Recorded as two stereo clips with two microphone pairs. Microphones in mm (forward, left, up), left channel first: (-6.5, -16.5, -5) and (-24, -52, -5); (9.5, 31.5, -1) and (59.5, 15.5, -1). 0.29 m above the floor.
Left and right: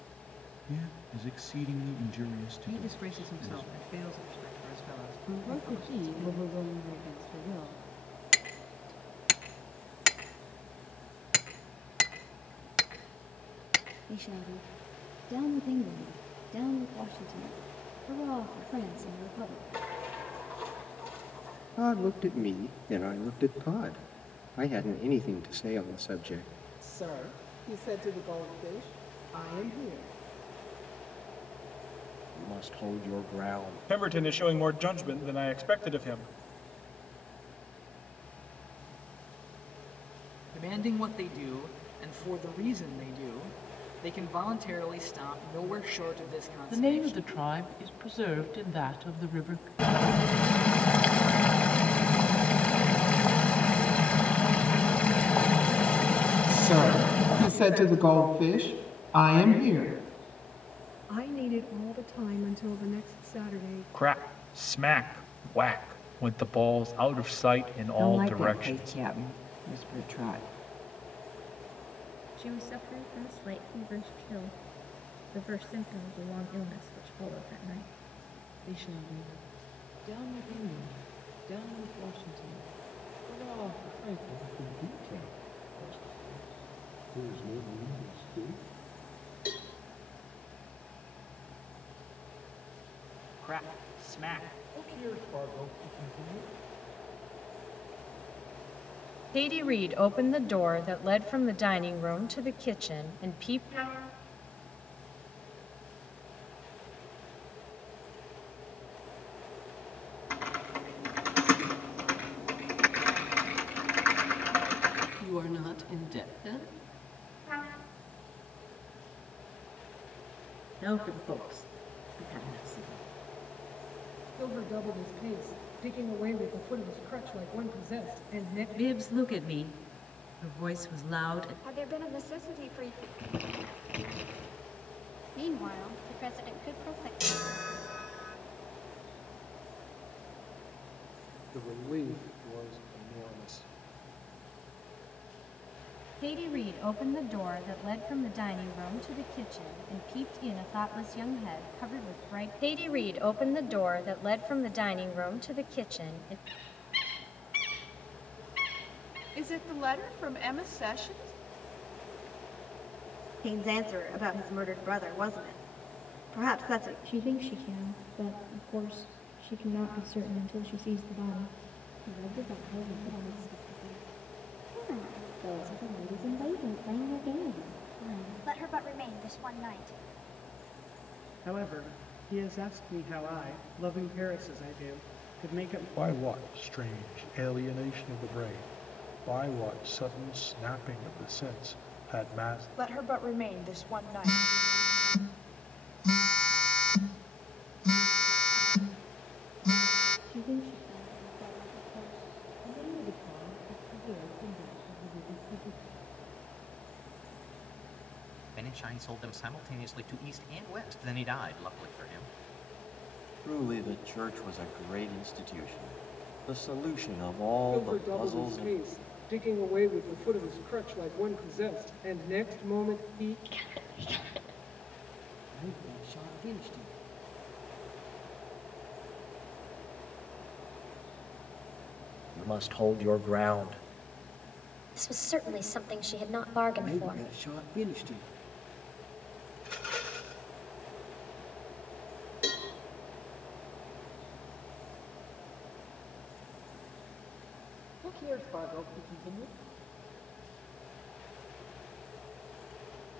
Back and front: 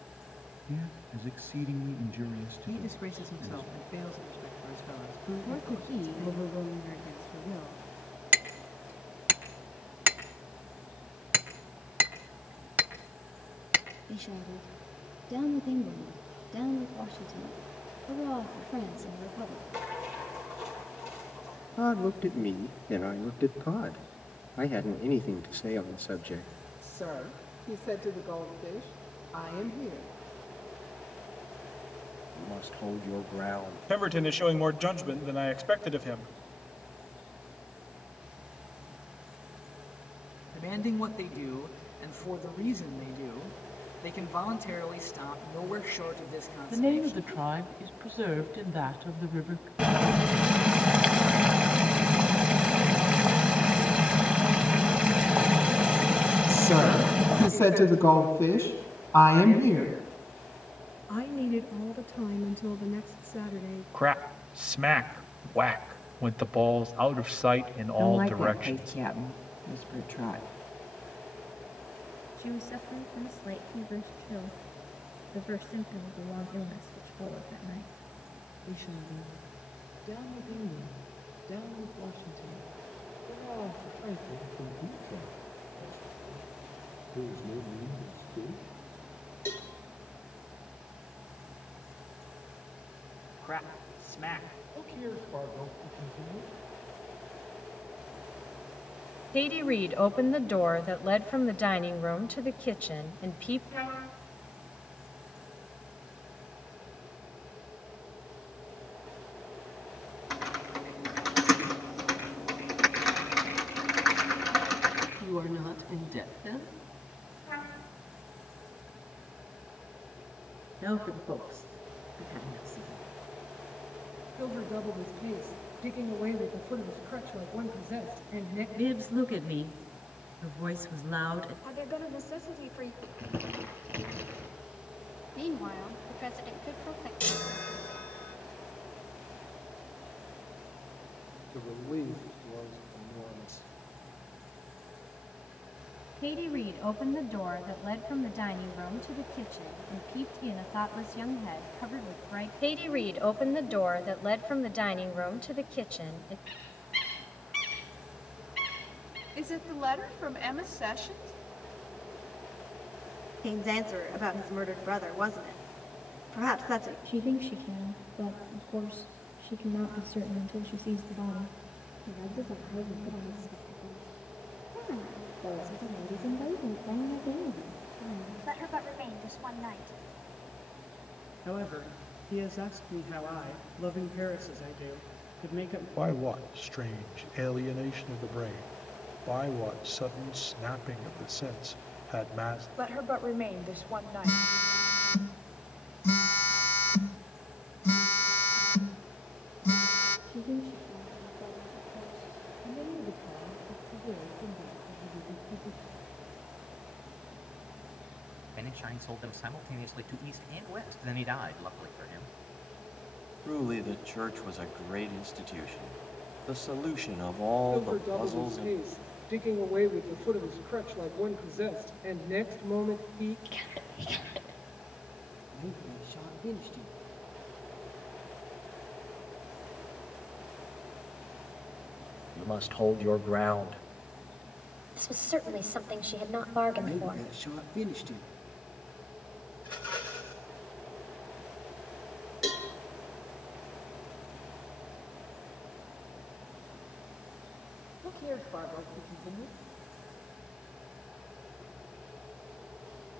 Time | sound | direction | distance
0.7 | a man speaking | 40° right | 2.0 m
2.7 | a man speaking | 160° right | 2.5 m
5.5 | a woman speaking | 145° right | 2.5 m
8.3 | hammering | 50° right | 1.2 m
14.1 | a woman speaking | 110° right | 4.5 m
19.7 | a rattle | 95° right | 7.5 m
21.8 | a man speaking | 120° left | 1.1 m
26.8 | a woman speaking | 135° right | 7.5 m
32.4 | a man speaking | straight behind | 1.2 m
33.9 | a man speaking | 75° left | 0.9 m
40.5 | a man speaking | 170° right | 2.5 m
46.7 | a woman speaking | 40° right | 1.7 m
49.8 | boiling | 35° left | 1.3 m
56.5 | a woman speaking | 165° right | 7 m
61.1 | a woman speaking | 145° right | 3.5 m
63.9 | a man speaking | 20° right | 0.9 m
68.0 | a woman speaking | 155° right | 2 m
72.4 | a woman speaking | straight behind | 4 m
78.7 | a woman speaking | 170° right | 3.5 m
84.3 | a man speaking | 170° right | 8.5 m
89.5 | a cowbell | 155° right | 5 m
93.4 | a man speaking | 155° left | 2.0 m
94.7 | a man speaking | 80° right | 6 m
99.3 | a woman speaking | 135° left | 1.0 m
103.7 | a trumpet | 160° right | 5.5 m
110.3 | typing on a keyboard | 110° right | 4 m
115.2 | a woman speaking | 60° right | 2.5 m
117.5 | a trumpet | 170° right | 6.5 m
120.8 | a woman speaking | 55° right | 3 m
124.4 | a woman speaking | 75° right | 4.5 m
128.8 | a woman speaking | 45° right | 2 m
131.6 | a woman speaking | 175° left | 2.5 m
133.0 | crumpling | 65° right | 4.5 m
135.4 | a woman speaking | 105° left | 1.6 m
137.2 | a chime | 175° right | 1.2 m
141.5 | a man speaking | 165° left | 1.9 m
146.2 | a woman speaking | 150° left | 2 m
152.6 | a woman speaking | 110° left | 1.0 m
156.5 | a bird | 115° right | 9 m
159.3 | a woman speaking | 80° right | 2 m
163.4 | a woman speaking | 95° right | 2.5 m
167.1 | a woman speaking | 65° right | 7 m
172.1 | a woman speaking | 155° right | 5 m
178.4 | a woman speaking | 70° right | 2 m
181.4 | a man speaking | 140° right | 4 m
186.0 | a man speaking | 65° left | 1.0 m
192.8 | a woman speaking | 40° right | 1.2 m
194.2 | a phone buzzing | 130° left | 0.5 m
200.3 | a woman speaking | 95° right | 5.5 m
202.6 | a woman speaking | 140° right | 7 m
208.6 | a man speaking | 40° right | 1.3 m
213.4 | a man speaking | 70° left | 1.4 m
217.7 | a woman speaking | 80° right | 3.5 m
223.4 | whispering | 100° right | 7 m
225.5 | a man speaking | 140° right | 7.5 m
232.3 | a man speaking | 170° right | 1.0 m
235.0 | a woman speaking | 45° right | 1.6 m
236.8 | a man speaking | 115° right | 3.5 m
239.6 | a rattle | 135° right | 5.5 m
242.4 | a cowbell | 110° right | 5 m
248.0 | a man speaking | 145° right | 9.5 m